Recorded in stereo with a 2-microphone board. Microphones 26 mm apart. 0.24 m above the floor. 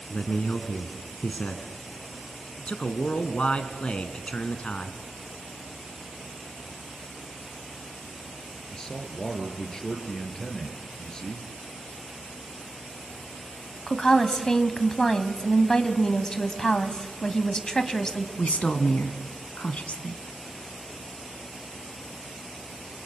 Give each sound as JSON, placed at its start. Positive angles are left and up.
{"t": 0.1, "sound": "a man speaking", "side_deg": 55, "distance_m": 2.0}
{"t": 2.6, "sound": "a man speaking", "side_deg": 45, "distance_m": 2.0}
{"t": 8.7, "sound": "a man speaking", "side_deg": 20, "distance_m": 3.5}
{"t": 13.9, "sound": "a woman speaking", "side_deg": 25, "distance_m": 1.5}
{"t": 18.4, "sound": "a woman speaking", "side_deg": 55, "distance_m": 2.0}